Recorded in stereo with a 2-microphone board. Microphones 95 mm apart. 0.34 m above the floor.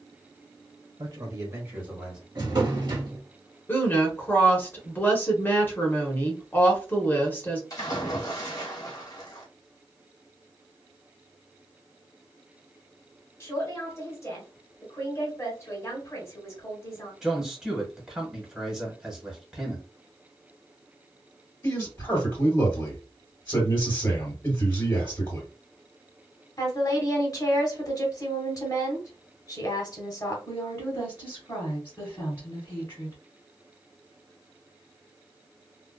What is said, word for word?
Touch on the adventures of last. Una crossed Blessed Matrimony off the list as... Shortly after his death, the Queen gave birth to a young prince who was called Desire. John Stewart accompanied Fraser as Lieutenant. "He is perfectly lovely," said Missus Sam enthusiastically. "Has the lady any chairs for the gypsy woman to mend?" she asked in a soft... Riardo thus describes the Fountain of Hatred.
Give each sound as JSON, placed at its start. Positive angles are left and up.
{"t": 1.0, "sound": "a man speaking", "side_deg": -45, "distance_m": 1.2}
{"t": 2.4, "sound": "a drawer", "side_deg": -45, "distance_m": 0.8}
{"t": 3.7, "sound": "a woman speaking", "side_deg": 20, "distance_m": 0.8}
{"t": 7.7, "sound": "a splash", "side_deg": 40, "distance_m": 1.4}
{"t": 13.4, "sound": "a man speaking", "side_deg": 30, "distance_m": 1.3}
{"t": 17.2, "sound": "a man speaking", "side_deg": -5, "distance_m": 0.9}
{"t": 21.6, "sound": "a man speaking", "side_deg": 25, "distance_m": 1.9}
{"t": 26.6, "sound": "a woman speaking", "side_deg": 40, "distance_m": 1.1}
{"t": 30.5, "sound": "a woman speaking", "side_deg": 35, "distance_m": 1.2}